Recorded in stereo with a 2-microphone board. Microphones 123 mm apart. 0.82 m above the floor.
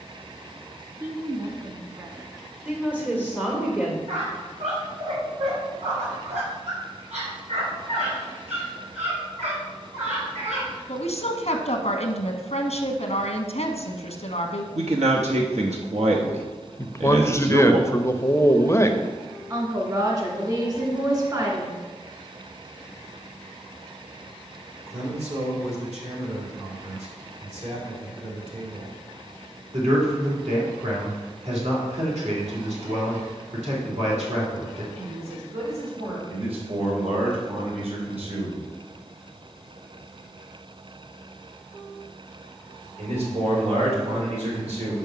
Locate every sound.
1.0 s a woman speaking: 30° right (ahead or behind), 1.3 m
2.6 s a woman speaking: 15° right (ahead or behind), 2.5 m
4.1 s a squeak: 70° right (ahead or behind), 3 m
10.9 s a woman speaking: 65° left (ahead or behind), 0.9 m
14.8 s a man speaking: 65° right (ahead or behind), 0.8 m
16.8 s a man speaking: 25° left (ahead or behind), 0.6 m
19.5 s a woman speaking: 35° right (ahead or behind), 1.6 m
24.9 s a man speaking: 65° right (ahead or behind), 2 m
29.7 s a man speaking: 75° right (ahead or behind), 3 m
34.9 s a woman speaking: 70° right (ahead or behind), 3 m
36.3 s a man speaking: 65° right (ahead or behind), 3 m
43.0 s a man speaking: 65° right (ahead or behind), 3 m